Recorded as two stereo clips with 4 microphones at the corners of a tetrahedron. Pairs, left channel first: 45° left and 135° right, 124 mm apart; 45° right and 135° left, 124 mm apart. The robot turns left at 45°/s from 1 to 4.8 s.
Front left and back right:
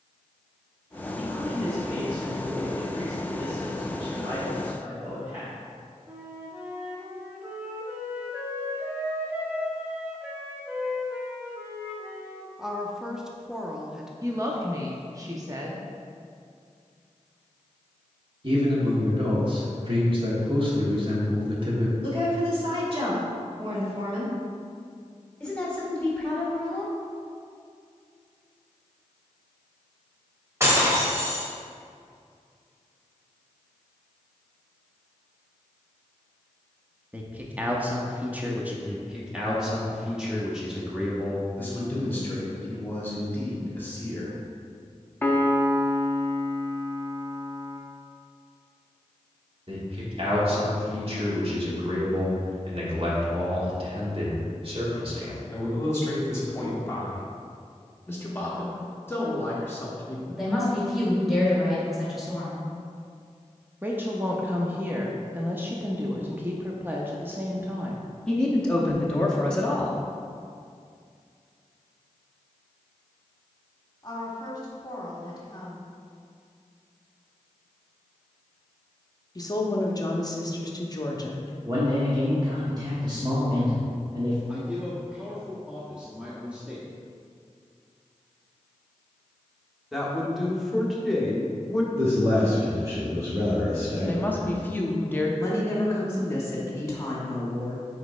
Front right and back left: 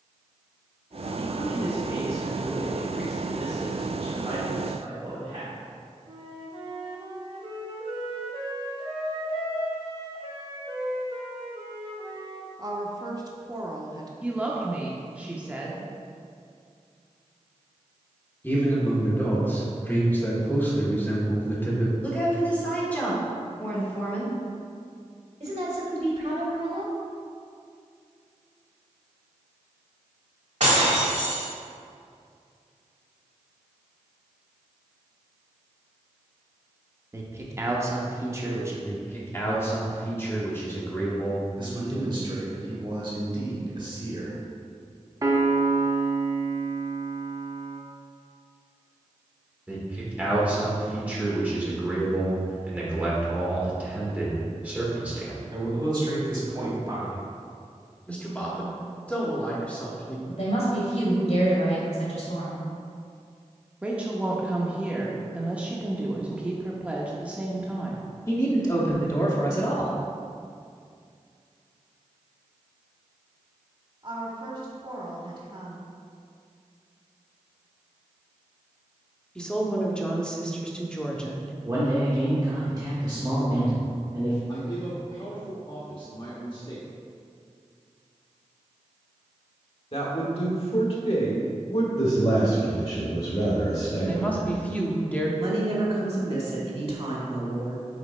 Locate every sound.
1.2 s a man speaking: 25° right, 2 m; by 5.6 s 175° left, 2 m
6.1 s a flute: 155° left, 0.8 m
12.6 s a woman speaking: 145° left, 0.7 m
14.2 s a woman speaking: 160° right, 0.6 m
18.4 s a man speaking: 115° right, 1.3 m
22.0 s a woman speaking: 120° right, 1.6 m
25.4 s a woman speaking: 125° left, 1.7 m
30.6 s breaking glass: 155° left, 1.3 m
37.1 s a man speaking: 160° left, 0.7 m
38.9 s a man speaking: 65° right, 1.3 m
41.6 s a man speaking: 115° left, 1.5 m
45.2 s a piano: 110° left, 0.6 m
49.7 s a man speaking: 150° right, 1.6 m
55.5 s a man speaking: 105° left, 1.7 m
58.1 s a man speaking: 15° left, 0.9 m
60.3 s a woman speaking: 45° right, 2 m
63.8 s a woman speaking: 170° right, 0.6 m
68.3 s a man speaking: 35° right, 0.7 m
74.0 s a woman speaking: 95° left, 1.3 m
79.3 s a woman speaking: 30° left, 0.7 m
81.7 s a man speaking: straight behind, 1.0 m
84.5 s a man speaking: 60° right, 0.8 m
89.9 s a man speaking: 45° right, 1.2 m
92.0 s a man speaking: 75° right, 1.2 m
94.0 s a woman speaking: 5° left, 0.7 m
95.4 s a woman speaking: 110° left, 1.6 m